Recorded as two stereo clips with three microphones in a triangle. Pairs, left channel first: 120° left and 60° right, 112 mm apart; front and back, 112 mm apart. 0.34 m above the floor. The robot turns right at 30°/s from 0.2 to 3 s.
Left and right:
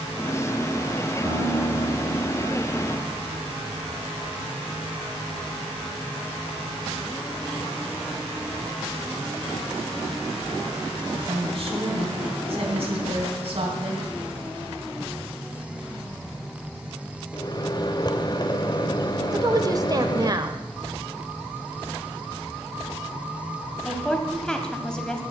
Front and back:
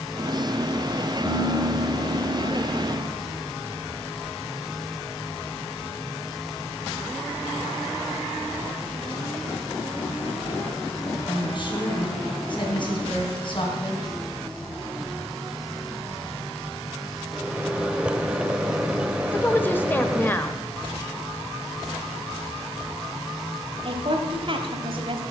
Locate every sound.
1.2 s a guitar: 115° right, 5.5 m; by 3.3 s 60° right, 5.5 m
11.3 s a woman speaking: 40° right, 3 m
17.3 s a microwave: 105° left, 0.8 m
19.3 s a woman speaking: 60° right, 1.0 m
23.9 s a woman speaking: 155° right, 1.7 m